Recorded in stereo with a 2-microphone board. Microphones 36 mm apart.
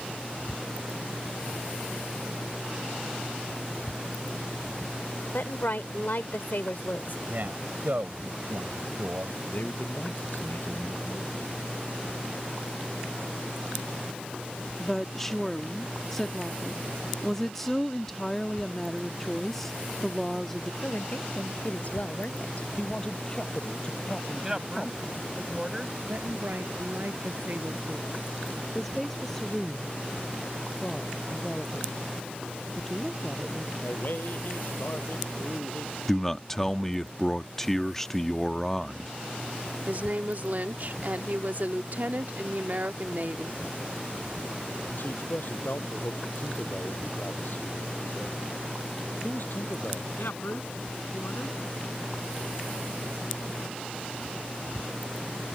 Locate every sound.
5.3 s a woman speaking: 65° left (ahead or behind)
7.3 s a man speaking: 55° right (ahead or behind)
9.5 s a man speaking: 60° left (ahead or behind)
14.8 s a woman speaking: 5° left (ahead or behind)
20.8 s a woman speaking: 45° left (ahead or behind)
22.8 s a man speaking: 20° left (ahead or behind)
24.4 s a woman speaking: 15° right (ahead or behind)
26.1 s a woman speaking: 60° right (ahead or behind)
28.8 s a woman speaking: 5° left (ahead or behind)
33.8 s a man speaking: 60° left (ahead or behind)
36.1 s a man speaking: 10° left (ahead or behind)
39.9 s a woman speaking: 55° right (ahead or behind)
44.9 s a man speaking: 60° left (ahead or behind)
50.2 s a woman speaking: 80° left